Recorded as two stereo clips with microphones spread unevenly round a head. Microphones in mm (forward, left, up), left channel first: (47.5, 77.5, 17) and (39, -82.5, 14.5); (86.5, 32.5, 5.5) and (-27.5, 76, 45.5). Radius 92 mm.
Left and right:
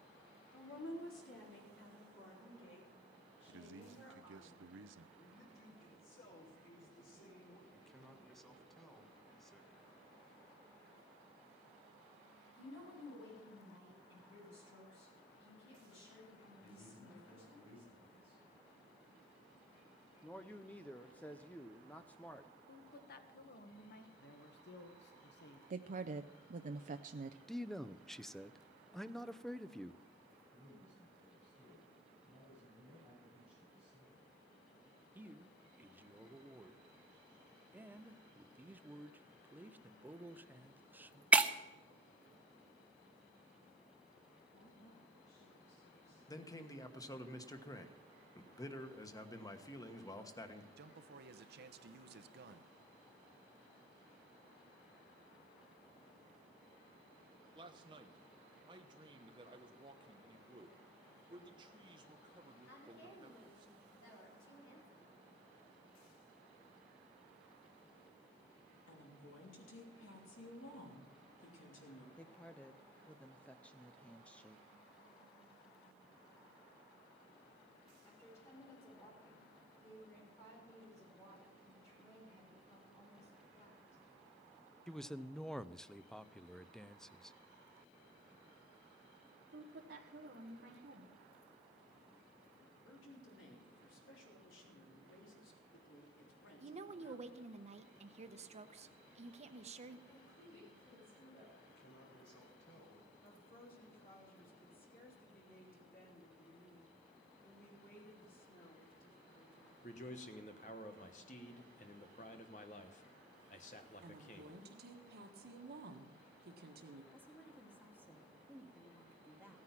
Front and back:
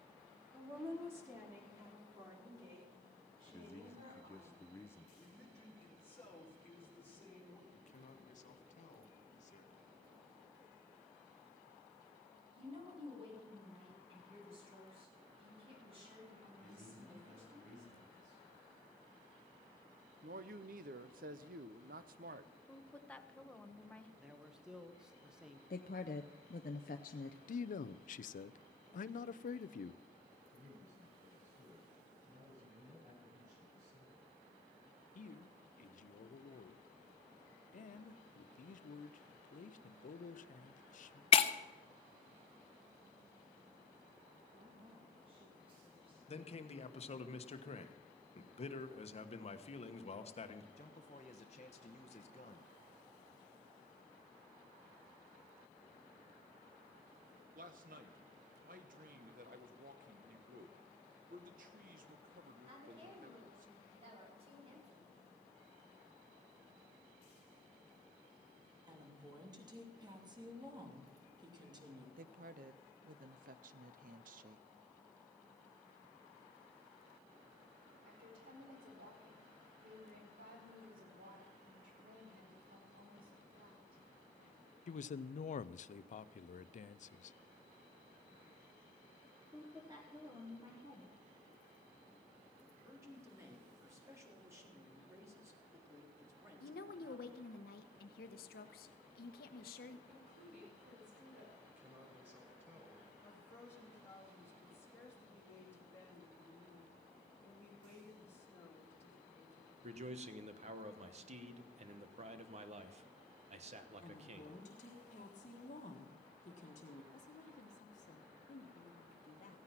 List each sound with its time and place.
0.5 s a woman speaking: 80° left, 4 m; by 4.5 s 120° left, 8.5 m
3.5 s a man speaking: 100° right, 0.7 m
5.2 s a man speaking: 60° left, 4.5 m
7.7 s a man speaking: straight ahead, 1.8 m
12.5 s a woman speaking: 125° left, 9.5 m
16.6 s a man speaking: 150° left, 8 m
20.2 s a man speaking: 170° left, 0.6 m
22.7 s a woman speaking: 60° left, 1.5 m
24.2 s a man speaking: 75° left, 1.4 m
25.7 s a woman speaking: 65° right, 0.5 m
27.5 s a man speaking: straight ahead, 0.5 m
30.5 s a man speaking: 145° left, 9 m
35.1 s a man speaking: 15° right, 0.7 m
41.3 s breaking glass: 20° right, 0.6 m
44.5 s a woman speaking: 115° left, 2.5 m
46.3 s a man speaking: 20° left, 1.3 m
50.8 s a man speaking: 85° right, 0.8 m
57.5 s a man speaking: 160° right, 0.9 m
62.7 s a woman speaking: 120° left, 5 m
68.9 s a woman speaking: 105° left, 3 m
72.2 s a woman speaking: 170° left, 0.5 m
78.0 s a woman speaking: 165° left, 4.5 m
84.9 s a man speaking: straight ahead, 0.5 m
89.5 s a woman speaking: 125° right, 1.5 m
92.6 s a man speaking: 90° left, 3.5 m
96.6 s a woman speaking: 45° right, 0.9 m
100.1 s a woman speaking: 150° left, 8 m
101.6 s a man speaking: 90° left, 5.5 m
103.2 s a woman speaking: 55° left, 3 m
109.8 s a man speaking: 140° left, 1.0 m
114.0 s a woman speaking: 70° right, 1.3 m
117.1 s a woman speaking: 10° left, 1.3 m